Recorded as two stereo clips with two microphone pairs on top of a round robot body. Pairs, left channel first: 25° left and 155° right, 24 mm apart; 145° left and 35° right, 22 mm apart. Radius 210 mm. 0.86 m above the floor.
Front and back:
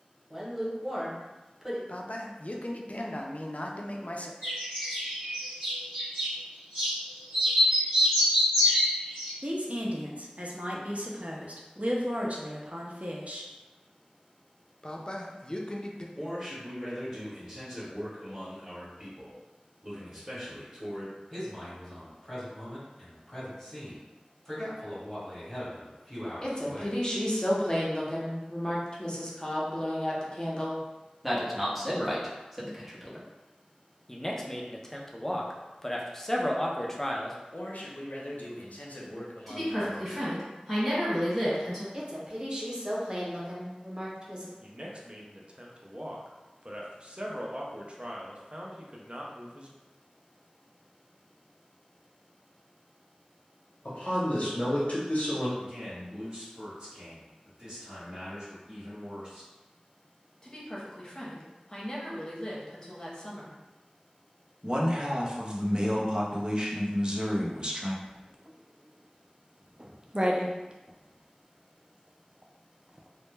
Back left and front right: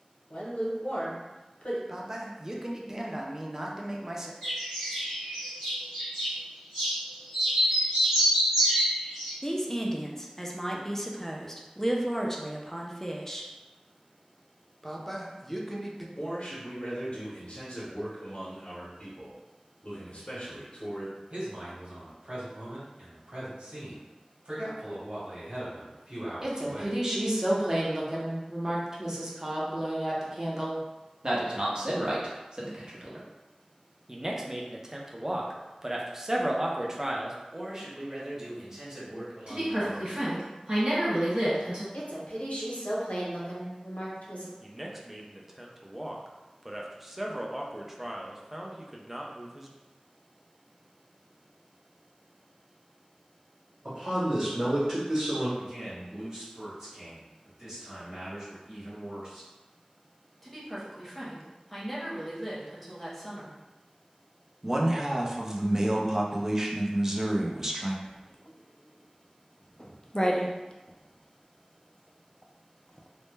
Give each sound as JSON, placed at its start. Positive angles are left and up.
{"t": 0.3, "sound": "a woman speaking", "azimuth_deg": 125, "distance_m": 0.9}
{"t": 1.9, "sound": "a man speaking", "azimuth_deg": 30, "distance_m": 0.5}
{"t": 4.4, "sound": "a bird", "azimuth_deg": -120, "distance_m": 0.9}
{"t": 9.4, "sound": "a woman speaking", "azimuth_deg": -140, "distance_m": 0.6}
{"t": 14.8, "sound": "a man speaking", "azimuth_deg": 60, "distance_m": 0.6}
{"t": 16.2, "sound": "a man speaking", "azimuth_deg": 130, "distance_m": 1.0}
{"t": 21.3, "sound": "a man speaking", "azimuth_deg": -50, "distance_m": 1.4}
{"t": 26.4, "sound": "a woman speaking", "azimuth_deg": 10, "distance_m": 0.9}
{"t": 31.2, "sound": "a man speaking", "azimuth_deg": -55, "distance_m": 0.9}
{"t": 34.1, "sound": "a man speaking", "azimuth_deg": 5, "distance_m": 0.6}
{"t": 37.5, "sound": "a man speaking", "azimuth_deg": 30, "distance_m": 0.7}
{"t": 39.5, "sound": "a woman speaking", "azimuth_deg": -60, "distance_m": 1.6}
{"t": 41.9, "sound": "a woman speaking", "azimuth_deg": 145, "distance_m": 0.8}
{"t": 44.6, "sound": "a man speaking", "azimuth_deg": -110, "distance_m": 0.6}
{"t": 53.9, "sound": "a man speaking", "azimuth_deg": 20, "distance_m": 1.0}
{"t": 55.6, "sound": "a man speaking", "azimuth_deg": -90, "distance_m": 1.1}
{"t": 60.4, "sound": "a woman speaking", "azimuth_deg": 55, "distance_m": 0.9}
{"t": 64.6, "sound": "a man speaking", "azimuth_deg": -90, "distance_m": 0.6}
{"t": 68.0, "sound": "writing", "azimuth_deg": 145, "distance_m": 0.5}